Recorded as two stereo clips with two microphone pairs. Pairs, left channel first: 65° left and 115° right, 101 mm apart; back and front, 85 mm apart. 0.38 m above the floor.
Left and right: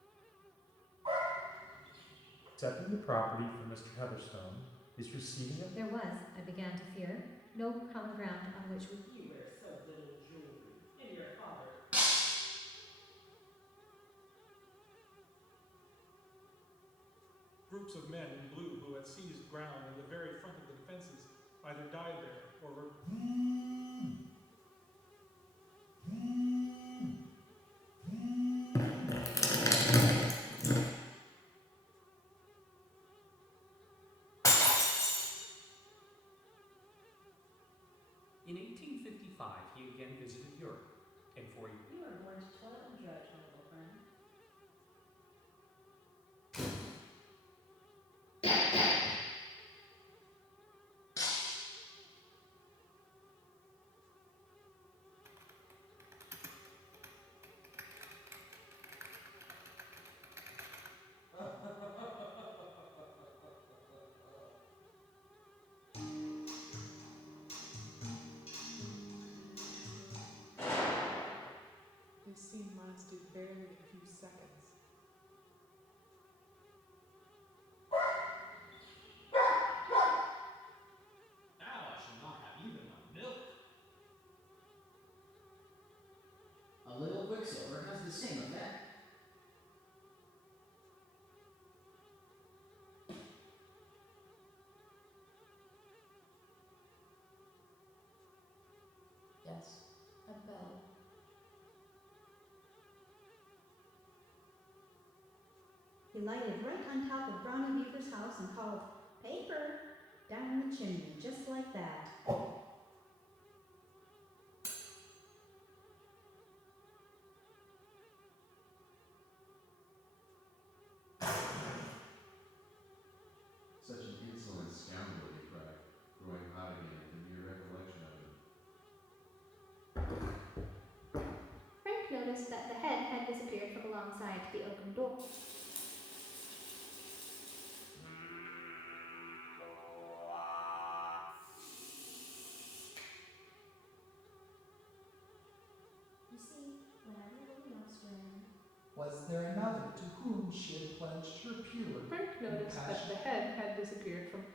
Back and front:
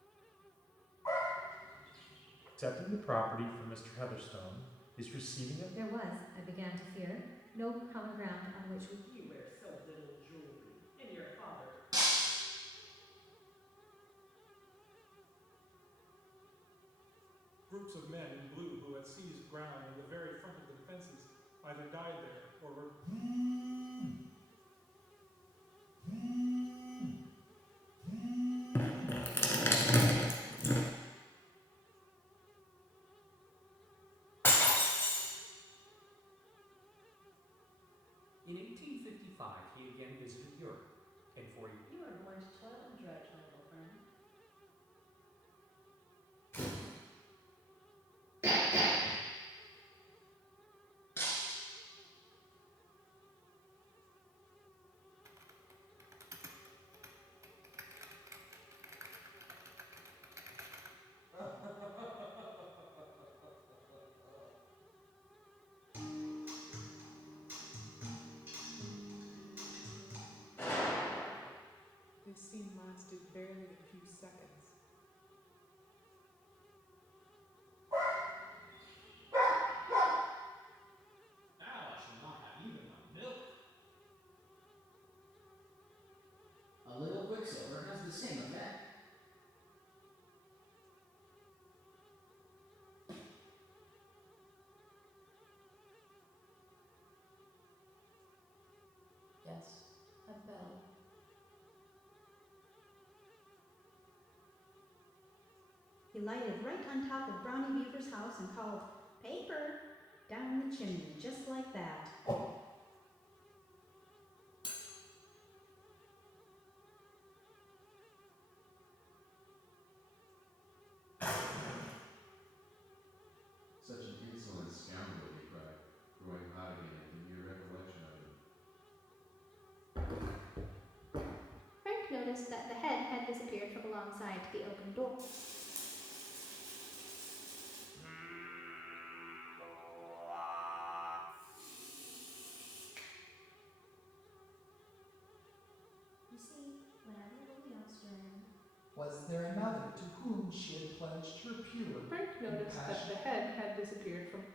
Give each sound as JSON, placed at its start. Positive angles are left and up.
{"t": 1.1, "sound": "a dog barking", "azimuth_deg": -130, "distance_m": 1.5}
{"t": 2.6, "sound": "a man speaking", "azimuth_deg": 100, "distance_m": 1.3}
{"t": 5.8, "sound": "a woman speaking", "azimuth_deg": -15, "distance_m": 1.0}
{"t": 9.1, "sound": "a woman speaking", "azimuth_deg": 110, "distance_m": 3.5}
{"t": 11.9, "sound": "breaking glass", "azimuth_deg": -40, "distance_m": 2.0}
{"t": 17.7, "sound": "a man speaking", "azimuth_deg": -15, "distance_m": 1.3}
{"t": 23.0, "sound": "a phone buzzing", "azimuth_deg": 15, "distance_m": 3.0}
{"t": 28.8, "sound": "dripping", "azimuth_deg": 120, "distance_m": 1.0}
{"t": 34.4, "sound": "breaking glass", "azimuth_deg": 120, "distance_m": 0.9}
{"t": 38.5, "sound": "a man speaking", "azimuth_deg": -20, "distance_m": 1.4}
{"t": 41.9, "sound": "a woman speaking", "azimuth_deg": -65, "distance_m": 2.0}
{"t": 46.5, "sound": "a camera shutter", "azimuth_deg": 145, "distance_m": 1.4}
{"t": 48.4, "sound": "hammering", "azimuth_deg": 55, "distance_m": 3.0}
{"t": 51.2, "sound": "breaking glass", "azimuth_deg": 120, "distance_m": 1.3}
{"t": 55.2, "sound": "typing on a keyboard", "azimuth_deg": -50, "distance_m": 0.6}
{"t": 61.3, "sound": "laughter", "azimuth_deg": 50, "distance_m": 3.0}
{"t": 65.9, "sound": "a guitar", "azimuth_deg": 65, "distance_m": 3.0}
{"t": 70.6, "sound": "a gunshot", "azimuth_deg": 120, "distance_m": 2.5}
{"t": 72.2, "sound": "a woman speaking", "azimuth_deg": -135, "distance_m": 1.1}
{"t": 77.9, "sound": "a dog barking", "azimuth_deg": 45, "distance_m": 3.0}
{"t": 81.6, "sound": "a man speaking", "azimuth_deg": -20, "distance_m": 3.5}
{"t": 86.8, "sound": "a man speaking", "azimuth_deg": -25, "distance_m": 3.5}
{"t": 93.1, "sound": "a thud", "azimuth_deg": 40, "distance_m": 3.0}
{"t": 99.4, "sound": "a woman speaking", "azimuth_deg": 40, "distance_m": 1.4}
{"t": 106.1, "sound": "a woman speaking", "azimuth_deg": -100, "distance_m": 1.0}
{"t": 112.2, "sound": "a whoosh", "azimuth_deg": -155, "distance_m": 1.2}
{"t": 114.6, "sound": "cutlery clinking", "azimuth_deg": -175, "distance_m": 1.6}
{"t": 121.2, "sound": "a drawer", "azimuth_deg": 110, "distance_m": 1.6}
{"t": 123.8, "sound": "a man speaking", "azimuth_deg": 25, "distance_m": 4.0}
{"t": 129.9, "sound": "a thud", "azimuth_deg": 15, "distance_m": 1.6}
{"t": 131.8, "sound": "a woman speaking", "azimuth_deg": -105, "distance_m": 1.0}
{"t": 135.2, "sound": "frying", "azimuth_deg": 40, "distance_m": 2.0}
{"t": 137.9, "sound": "singing", "azimuth_deg": 80, "distance_m": 0.8}
{"t": 141.3, "sound": "a running tap", "azimuth_deg": 20, "distance_m": 2.5}
{"t": 143.0, "sound": "a finger snap", "azimuth_deg": 80, "distance_m": 2.5}
{"t": 146.3, "sound": "a woman speaking", "azimuth_deg": 95, "distance_m": 3.0}
{"t": 149.0, "sound": "a woman speaking", "azimuth_deg": -155, "distance_m": 2.0}
{"t": 152.1, "sound": "a woman speaking", "azimuth_deg": -45, "distance_m": 0.9}